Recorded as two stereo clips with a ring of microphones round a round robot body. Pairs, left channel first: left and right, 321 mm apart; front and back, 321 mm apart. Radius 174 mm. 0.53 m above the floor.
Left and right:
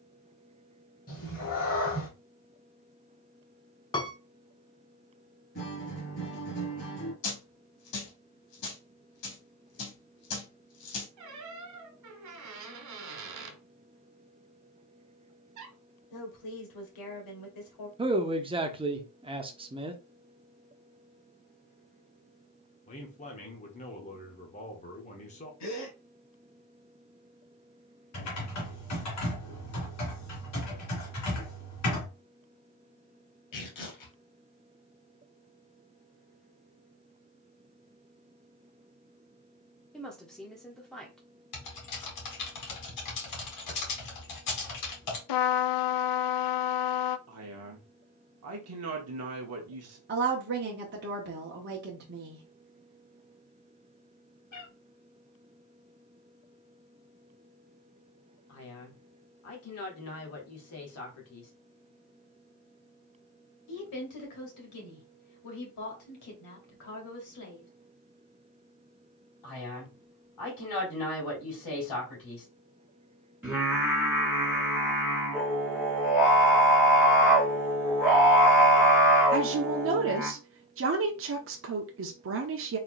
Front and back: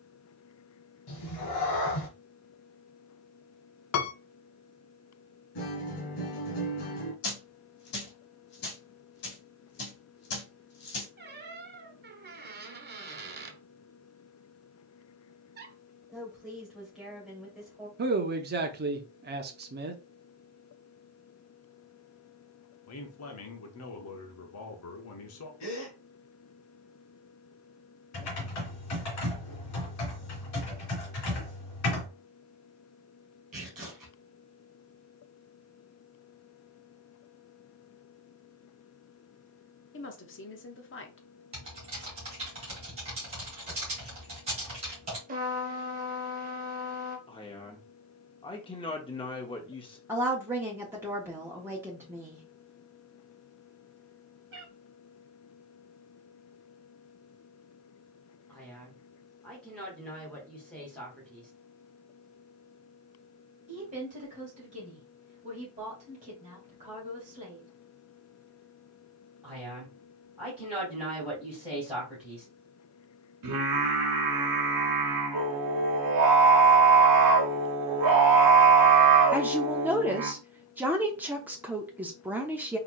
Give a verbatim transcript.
Who exactly? Asked Smith. Lane Fleming would know about his revolver when he saw... must have seen us in the fight. Ion, I cannot deny what you said. A loud ringing at the doorbell awakened me. Ion, I cannot deny what you say, Socrates. He had been to the coast of Guinea, where he bought and kidnapped a cargo of slaves. Ion, I cannot deny what you say, Socrates. As you will notice, Johnny Chuck's coat is brownish yellow.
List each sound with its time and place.
1.1 s a cat meowing: 25° left, 2 m
3.9 s a piano: 15° left, 0.5 m
5.5 s a guitar: 25° left, 2.5 m
7.2 s a dropped coin: 50° left, 2.5 m
11.2 s a squeak: 120° right, 1.1 m
16.1 s a woman speaking: 90° left, 1.9 m
18.0 s a man speaking: 150° right, 0.8 m
22.9 s a man speaking: 25° left, 1.0 m
25.6 s a gasp: 45° left, 1.8 m
28.1 s typing on a keyboard: 45° left, 2.5 m
33.5 s tearing paper: 110° left, 3 m
39.9 s a woman speaking: 5° left, 0.9 m
41.5 s typing on a keyboard: 105° left, 3 m
45.3 s a trumpet: 110° left, 0.5 m
47.3 s a man speaking: 70° right, 1.1 m
50.1 s a woman speaking: 105° right, 1.1 m
54.5 s a cat meowing: 125° left, 2.5 m
58.5 s a man speaking: 85° left, 1.8 m
63.7 s a woman speaking: 110° left, 2.5 m
69.4 s a man speaking: 95° left, 3 m
73.4 s singing: 175° right, 2.5 m
79.3 s a woman speaking: 100° right, 0.8 m